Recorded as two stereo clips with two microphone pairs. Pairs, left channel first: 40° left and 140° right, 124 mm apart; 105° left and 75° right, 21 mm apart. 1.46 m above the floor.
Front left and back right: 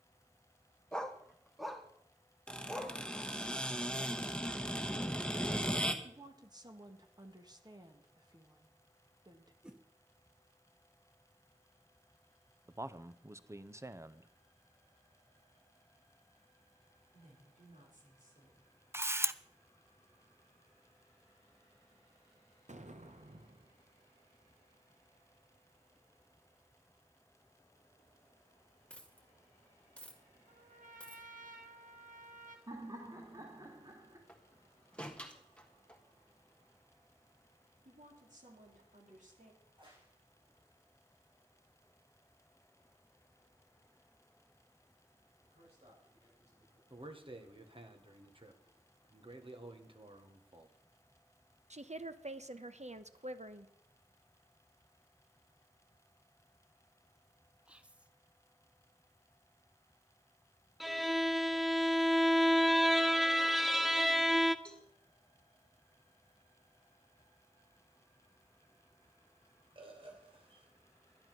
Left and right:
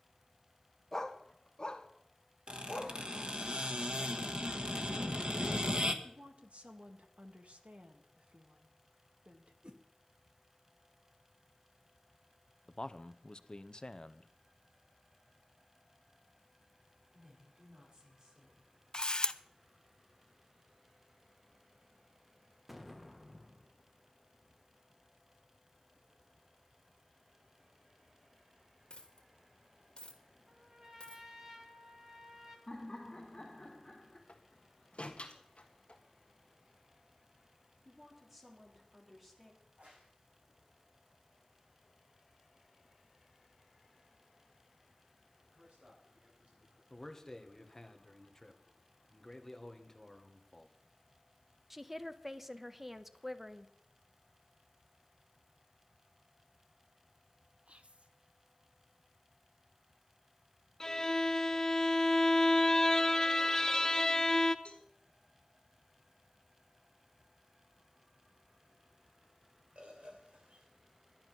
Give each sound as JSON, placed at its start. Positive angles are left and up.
{"t": 0.9, "sound": "a dog barking", "azimuth_deg": 115, "distance_m": 0.8}
{"t": 2.5, "sound": "a squeak", "azimuth_deg": -40, "distance_m": 1.1}
{"t": 6.0, "sound": "a woman speaking", "azimuth_deg": -80, "distance_m": 1.4}
{"t": 9.6, "sound": "a whoosh", "azimuth_deg": -60, "distance_m": 0.9}
{"t": 12.7, "sound": "a man speaking", "azimuth_deg": 150, "distance_m": 0.6}
{"t": 17.1, "sound": "a woman speaking", "azimuth_deg": -130, "distance_m": 4.5}
{"t": 18.9, "sound": "a camera shutter", "azimuth_deg": 150, "distance_m": 0.5}
{"t": 22.7, "sound": "an explosion", "azimuth_deg": -165, "distance_m": 1.0}
{"t": 28.9, "sound": "a dropped coin", "azimuth_deg": 120, "distance_m": 1.8}
{"t": 30.5, "sound": "a trumpet", "azimuth_deg": -140, "distance_m": 1.4}
{"t": 32.7, "sound": "laughter", "azimuth_deg": 165, "distance_m": 2.5}
{"t": 34.3, "sound": "a door slam", "azimuth_deg": 120, "distance_m": 1.6}
{"t": 37.9, "sound": "a woman speaking", "azimuth_deg": -155, "distance_m": 3.5}
{"t": 39.6, "sound": "a crack", "azimuth_deg": -90, "distance_m": 9.5}
{"t": 45.4, "sound": "a man speaking", "azimuth_deg": -105, "distance_m": 9.0}
{"t": 46.9, "sound": "a man speaking", "azimuth_deg": 170, "distance_m": 1.5}
{"t": 51.7, "sound": "a woman speaking", "azimuth_deg": -160, "distance_m": 0.8}
{"t": 57.7, "sound": "whispering", "azimuth_deg": -60, "distance_m": 0.7}
{"t": 60.8, "sound": "a violin", "azimuth_deg": 130, "distance_m": 0.6}
{"t": 64.7, "sound": "a cowbell", "azimuth_deg": 120, "distance_m": 2.0}
{"t": 69.8, "sound": "a bird", "azimuth_deg": -95, "distance_m": 3.0}